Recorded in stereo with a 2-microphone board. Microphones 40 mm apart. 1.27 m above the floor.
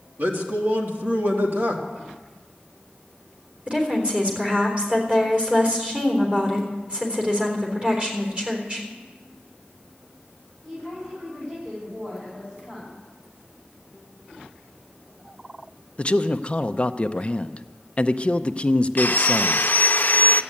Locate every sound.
0.2 s a man speaking: 60° right (ahead or behind), 2.5 m
3.7 s a woman speaking: 30° right (ahead or behind), 3.5 m
10.6 s a woman speaking: 40° right (ahead or behind), 6.5 m
16.0 s a man speaking: 30° left (ahead or behind), 0.6 m
19.0 s sawing: 50° left (ahead or behind), 0.7 m